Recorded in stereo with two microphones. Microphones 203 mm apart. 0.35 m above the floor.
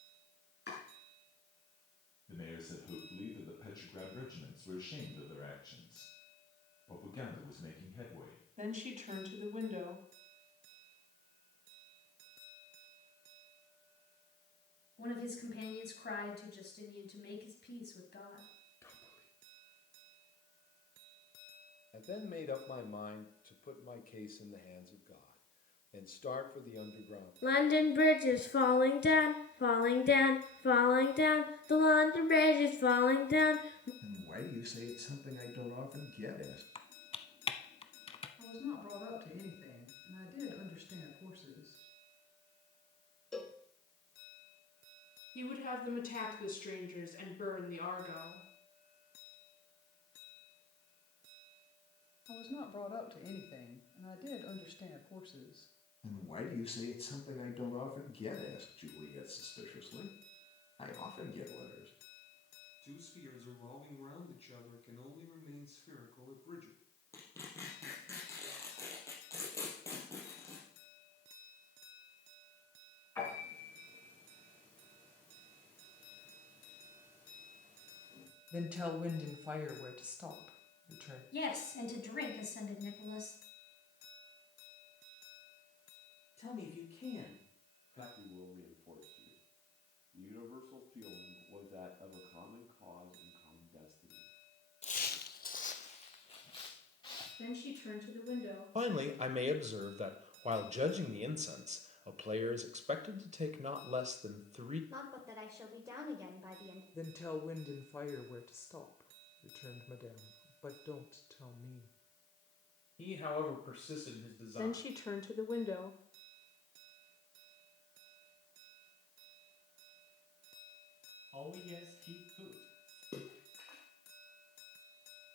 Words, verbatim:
The mayor said hopefully that the Petrograd regiments were ashamed of their actions. Propaganda was making headway. Then she turned to the window. One of his companions cried to Justinian to make his peace with God. I then made up my mind to put my case in the hands of God and start for the underground. London Bridge is falling down, falling down, falling down. The London Bridge is falling down. Why do you say it's something I don't often get at? I was not brought up to anything, and I did understand horses. He would have them attack the strangers and burn the Argo. I was not brought up to anything, and I did understand horses. And why do you say it's something I don't often get? Asked Juliet suspiciously. I often get letters. Two spheres revolving around each other can only remain spherical if rigid. Then tell wind and fire where to stop. Return. Yes, and to drink, assented Nicholas. Tell me if you can. Cracky will reinforce you. The universal feeling was that of a common cause and common destiny. Then she turned to the window. Finally, I may observe that while judging the incense, a player is expected to take not less than three... Not but that I shall be down again by the end. Then tell wind and fire where to stop, returned Madame. But don't tell me. He, however, persisted in his desire. Then she turned to the window. Oh yes, he could.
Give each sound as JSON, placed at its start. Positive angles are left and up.
{"t": 0.7, "sound": "chopping", "side_deg": 65, "distance_m": 4.5}
{"t": 2.3, "sound": "a man speaking", "side_deg": 20, "distance_m": 2.5}
{"t": 8.6, "sound": "a woman speaking", "side_deg": -40, "distance_m": 1.7}
{"t": 15.0, "sound": "a woman speaking", "side_deg": 60, "distance_m": 3.0}
{"t": 18.8, "sound": "whispering", "side_deg": 15, "distance_m": 1.4}
{"t": 21.9, "sound": "a man speaking", "side_deg": 50, "distance_m": 1.2}
{"t": 27.4, "sound": "singing", "side_deg": 65, "distance_m": 1.0}
{"t": 34.0, "sound": "a man speaking", "side_deg": -65, "distance_m": 1.8}
{"t": 36.8, "sound": "typing on a keyboard", "side_deg": 30, "distance_m": 0.7}
{"t": 38.4, "sound": "a woman speaking", "side_deg": -15, "distance_m": 3.5}
{"t": 43.3, "sound": "a cowbell", "side_deg": 5, "distance_m": 1.1}
{"t": 45.4, "sound": "a woman speaking", "side_deg": 50, "distance_m": 3.5}
{"t": 52.3, "sound": "a woman speaking", "side_deg": 25, "distance_m": 1.7}
{"t": 56.0, "sound": "a man speaking", "side_deg": 30, "distance_m": 2.0}
{"t": 62.8, "sound": "a man speaking", "side_deg": 35, "distance_m": 4.0}
{"t": 67.1, "sound": "tearing paper", "side_deg": 15, "distance_m": 3.0}
{"t": 73.2, "sound": "a piano", "side_deg": 15, "distance_m": 4.5}
{"t": 78.5, "sound": "a woman speaking", "side_deg": -5, "distance_m": 2.0}
{"t": 81.3, "sound": "a woman speaking", "side_deg": 60, "distance_m": 2.5}
{"t": 86.4, "sound": "a man speaking", "side_deg": 35, "distance_m": 6.0}
{"t": 88.2, "sound": "a man speaking", "side_deg": -30, "distance_m": 1.7}
{"t": 94.8, "sound": "footsteps", "side_deg": 35, "distance_m": 0.7}
{"t": 97.4, "sound": "a woman speaking", "side_deg": 65, "distance_m": 5.0}
{"t": 98.8, "sound": "a man speaking", "side_deg": -35, "distance_m": 1.1}
{"t": 104.9, "sound": "a woman speaking", "side_deg": -15, "distance_m": 1.5}
{"t": 106.9, "sound": "a woman speaking", "side_deg": 15, "distance_m": 0.9}
{"t": 113.0, "sound": "a man speaking", "side_deg": 35, "distance_m": 1.4}
{"t": 114.6, "sound": "a woman speaking", "side_deg": 20, "distance_m": 0.8}
{"t": 121.3, "sound": "a man speaking", "side_deg": -35, "distance_m": 2.5}
{"t": 123.1, "sound": "a splash", "side_deg": -15, "distance_m": 2.5}